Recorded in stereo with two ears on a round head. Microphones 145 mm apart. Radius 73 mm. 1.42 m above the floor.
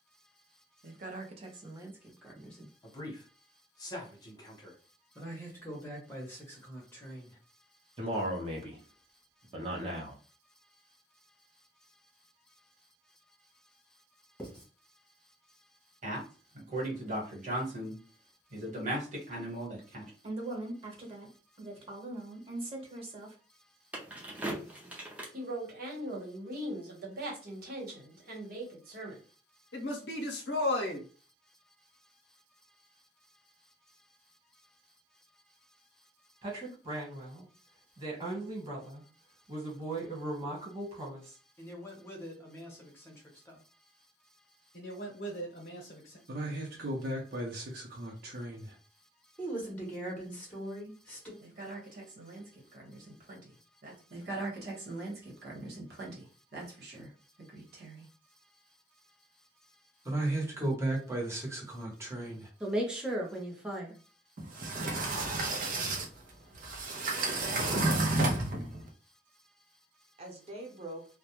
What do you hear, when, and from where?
0.8 s a woman speaking: 60° right (ahead or behind), 0.7 m; by 2.7 s 10° left (ahead or behind), 0.9 m
2.8 s a man speaking: 25° left (ahead or behind), 1.0 m
5.2 s a man speaking: 15° left (ahead or behind), 0.7 m
8.0 s a man speaking: 35° right (ahead or behind), 0.6 m
14.4 s writing: 10° left (ahead or behind), 1.6 m
16.0 s a man speaking: 50° right (ahead or behind), 1.3 m
20.2 s a woman speaking: 35° right (ahead or behind), 1.0 m
23.9 s keys jangling: 10° right (ahead or behind), 0.5 m
25.3 s a woman speaking: 60° right (ahead or behind), 1.2 m
29.7 s a man speaking: 70° left (ahead or behind), 0.7 m
36.4 s a woman speaking: 30° right (ahead or behind), 1.2 m
41.6 s a man speaking: 15° left (ahead or behind), 0.9 m
44.7 s a man speaking: 60° left (ahead or behind), 0.8 m
46.3 s a man speaking: 60° right (ahead or behind), 0.6 m
49.4 s a woman speaking: 10° left (ahead or behind), 0.9 m
51.4 s a woman speaking: 55° right (ahead or behind), 1.3 m
54.1 s a woman speaking: 70° right (ahead or behind), 1.2 m
60.0 s a man speaking: 15° right (ahead or behind), 1.0 m
62.6 s a woman speaking: 5° right (ahead or behind), 0.6 m
64.4 s a sliding door: 55° right (ahead or behind), 0.7 m
70.2 s a woman speaking: 40° right (ahead or behind), 0.8 m